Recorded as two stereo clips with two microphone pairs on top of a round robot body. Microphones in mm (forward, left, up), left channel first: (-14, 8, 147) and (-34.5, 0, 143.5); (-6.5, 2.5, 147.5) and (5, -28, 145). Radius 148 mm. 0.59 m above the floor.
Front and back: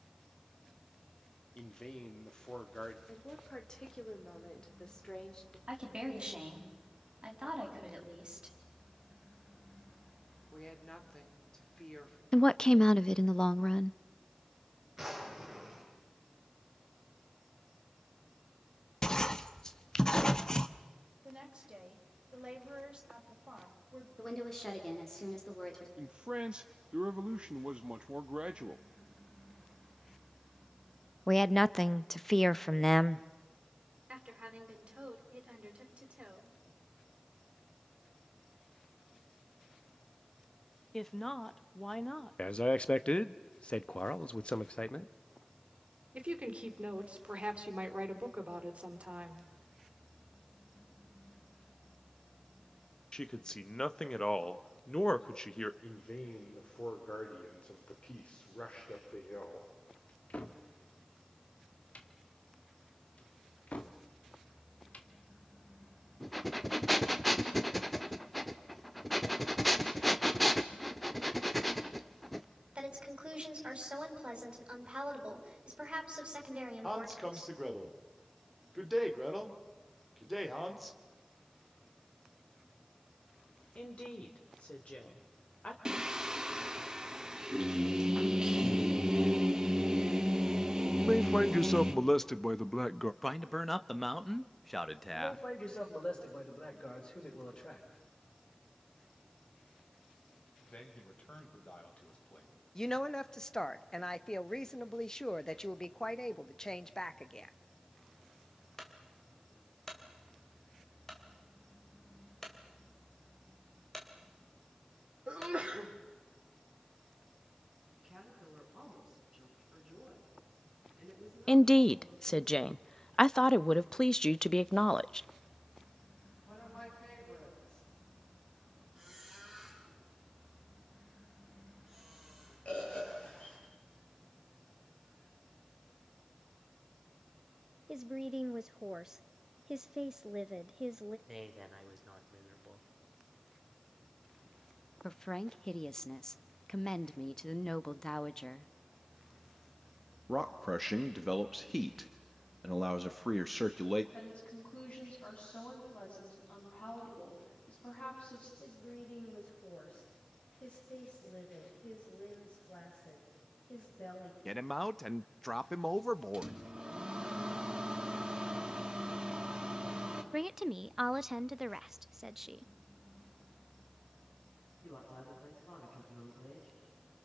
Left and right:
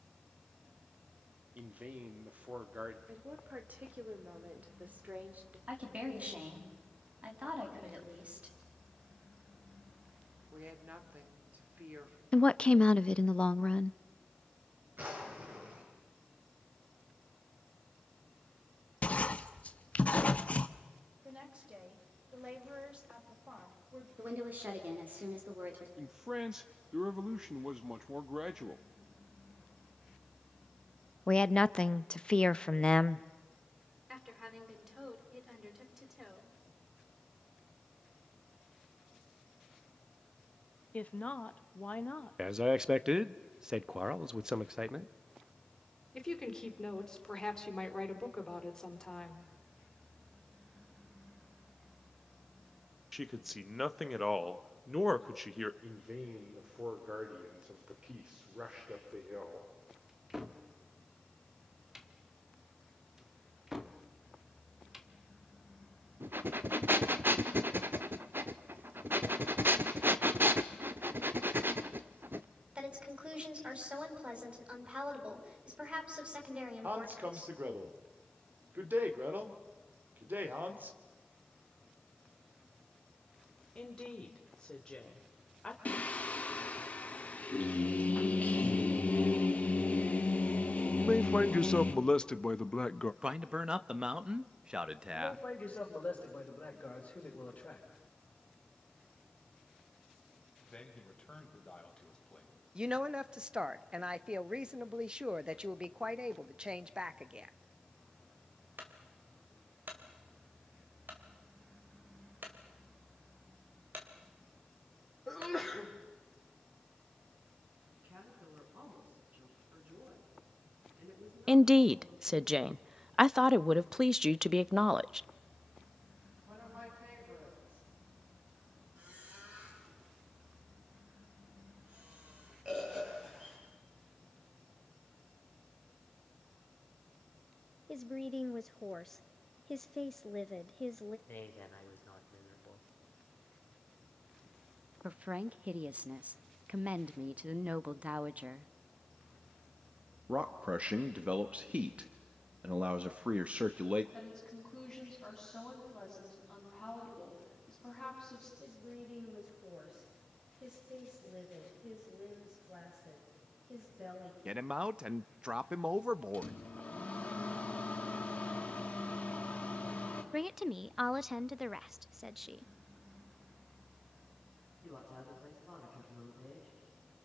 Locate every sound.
1.6 s a man speaking: 40° right, 2 m
3.1 s a woman speaking: 40° right, 2.5 m
5.7 s a woman speaking: 110° right, 4.5 m
10.5 s a woman speaking: 45° right, 2.5 m
12.3 s a woman speaking: 70° left, 0.6 m
15.0 s a drawer: 75° right, 7.5 m
19.0 s writing: 80° left, 1.2 m
21.2 s a woman speaking: 120° right, 4 m
24.2 s a woman speaking: 55° right, 3 m
26.0 s a man speaking: 135° right, 0.9 m
31.3 s a woman speaking: 100° left, 0.7 m
34.1 s a woman speaking: 145° right, 3 m
40.9 s a woman speaking: 95° left, 0.9 m
42.4 s a man speaking: 10° right, 0.7 m
46.1 s a woman speaking: 175° right, 3 m
53.1 s a man speaking: straight ahead, 1.2 m
55.8 s a man speaking: 10° right, 3 m
60.1 s a cupboard door: 5° left, 1.6 m
66.2 s breathing: 70° right, 0.8 m
72.8 s a woman speaking: 120° right, 4.5 m
76.8 s a man speaking: 75° right, 2.5 m
83.8 s a woman speaking: 45° left, 2.5 m
85.8 s singing: 145° left, 2.5 m
90.9 s a man speaking: 95° left, 0.9 m
93.2 s a man speaking: 75° right, 1.1 m
95.1 s a man speaking: 65° left, 3 m
100.7 s a man speaking: 45° left, 3.5 m
102.8 s a woman speaking: 40° right, 1.0 m
108.8 s a clunk: 55° right, 3 m
115.3 s a sneeze: 150° right, 2.5 m
118.0 s a woman speaking: 90° right, 7.5 m
121.5 s a woman speaking: 30° right, 0.6 m
126.5 s a woman speaking: 40° right, 6 m
128.9 s a squeak: 80° right, 9.5 m
132.7 s a bird: 10° right, 8.5 m
137.9 s a woman speaking: 170° right, 0.8 m
141.3 s a man speaking: 120° left, 2.5 m
145.0 s a woman speaking: 50° right, 0.8 m
150.3 s a man speaking: 80° right, 1.2 m
154.1 s a woman speaking: 35° left, 5.5 m
158.6 s a woman speaking: 5° right, 4 m
164.4 s a man speaking: 70° right, 0.7 m
166.3 s a microwave: 155° left, 3 m
170.3 s a woman speaking: 130° right, 0.6 m
174.8 s a man speaking: 5° left, 6.5 m